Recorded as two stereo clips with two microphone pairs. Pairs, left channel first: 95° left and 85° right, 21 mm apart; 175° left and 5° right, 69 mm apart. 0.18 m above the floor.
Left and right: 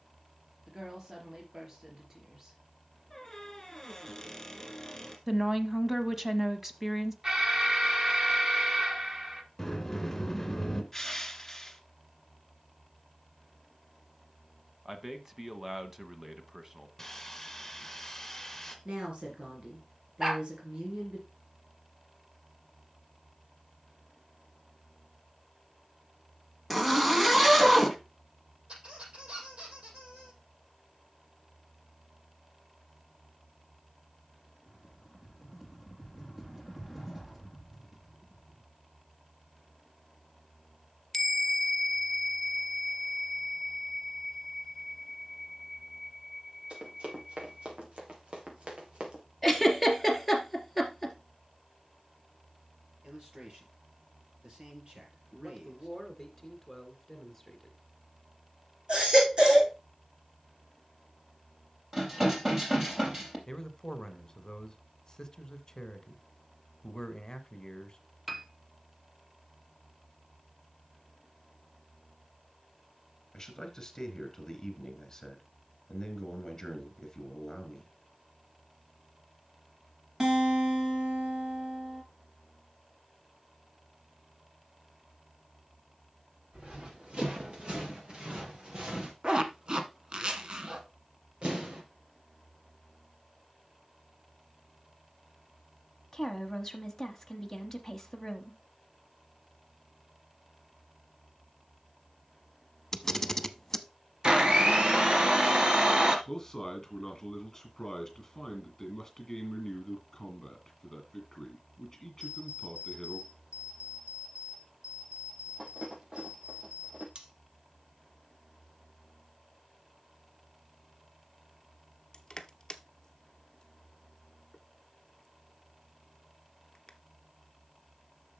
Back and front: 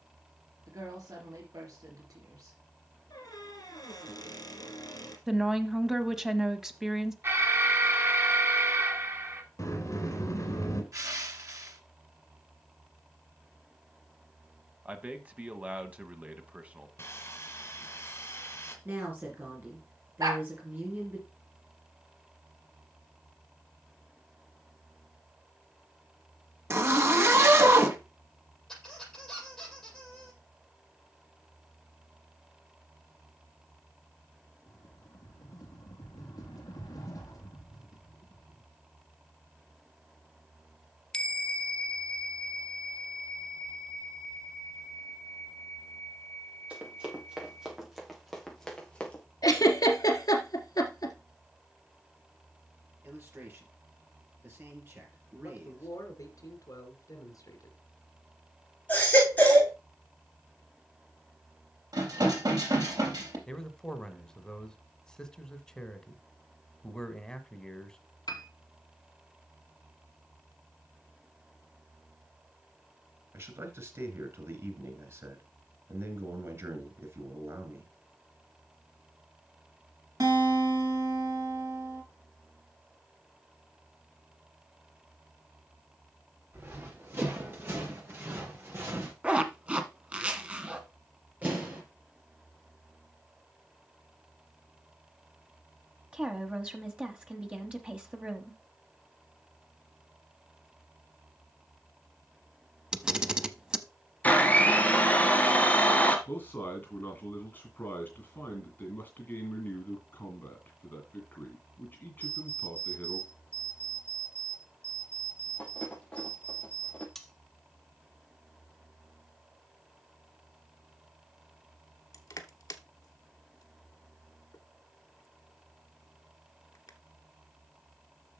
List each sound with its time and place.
0.7 s a woman speaking: 25° right, 3.5 m
3.1 s a squeak: 160° left, 2 m
5.3 s a woman speaking: 65° right, 1.2 m
7.2 s an alarm: 40° right, 1.4 m
9.6 s a sliding door: 170° left, 2 m
10.9 s crushing: 20° left, 1.2 m
14.8 s a man speaking: 40° right, 1.1 m
17.0 s sawing: 165° left, 2.0 m
18.9 s a woman speaking: 65° right, 3 m
20.2 s a dog barking: 25° right, 1.9 m
26.7 s a zipper: 10° right, 1.4 m
28.7 s a squeak: 105° right, 5.5 m
34.7 s a rattle: 155° right, 3 m
41.1 s a bell: 105° left, 0.7 m
46.7 s running footsteps: 75° right, 5 m; by 49.2 s 115° right, 3.5 m
49.4 s a giggle: 170° right, 1.9 m
53.0 s a man speaking: 60° right, 4.5 m
55.4 s a man speaking: straight behind, 2.5 m
58.9 s a baby crying: 120° right, 6 m
61.9 s dishes clattering: 20° right, 3.5 m
63.5 s a man speaking: 95° left, 1.2 m
68.3 s a piano: 170° right, 0.9 m
73.3 s a man speaking: 25° left, 2.0 m
80.2 s a guitar: 25° right, 3 m
86.5 s running footsteps: 60° right, 5.5 m
89.2 s a zipper: 70° right, 1.2 m
91.4 s an explosion: 70° right, 5 m
96.1 s a woman speaking: 30° left, 1.1 m
102.9 s a camera shutter: 50° left, 0.7 m
104.2 s a blender: 120° right, 1.6 m
106.3 s a man speaking: 135° left, 1.9 m
112.2 s an alarm clock: 110° right, 3.5 m
117.2 s cutlery clinking: 100° right, 1.4 m
122.1 s crushing: 145° left, 0.9 m